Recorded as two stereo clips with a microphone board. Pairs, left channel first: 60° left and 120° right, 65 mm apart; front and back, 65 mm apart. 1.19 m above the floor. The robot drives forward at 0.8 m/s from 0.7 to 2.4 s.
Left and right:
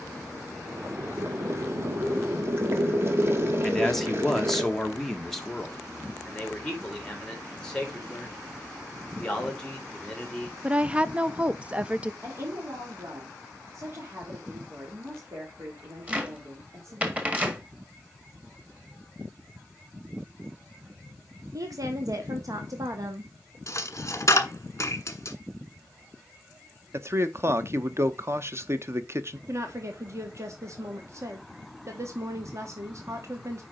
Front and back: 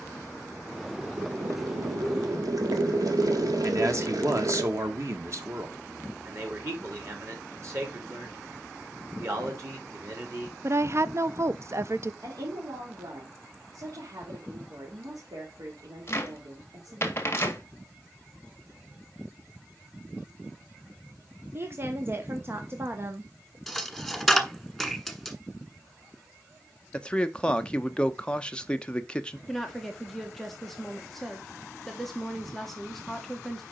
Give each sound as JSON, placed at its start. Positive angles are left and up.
{"t": 1.2, "sound": "boiling", "azimuth_deg": -145, "distance_m": 0.5}
{"t": 3.6, "sound": "a man speaking", "azimuth_deg": 145, "distance_m": 1.6}
{"t": 6.2, "sound": "a man speaking", "azimuth_deg": 140, "distance_m": 3.5}
{"t": 10.6, "sound": "a woman speaking", "azimuth_deg": 175, "distance_m": 0.5}
{"t": 12.2, "sound": "a woman speaking", "azimuth_deg": -165, "distance_m": 2.5}
{"t": 16.1, "sound": "a cupboard door", "azimuth_deg": -50, "distance_m": 1.6}
{"t": 21.5, "sound": "a woman speaking", "azimuth_deg": -135, "distance_m": 1.1}
{"t": 23.7, "sound": "a dropped coin", "azimuth_deg": 90, "distance_m": 1.3}
{"t": 26.9, "sound": "a man speaking", "azimuth_deg": -75, "distance_m": 0.8}
{"t": 29.5, "sound": "a woman speaking", "azimuth_deg": -85, "distance_m": 1.2}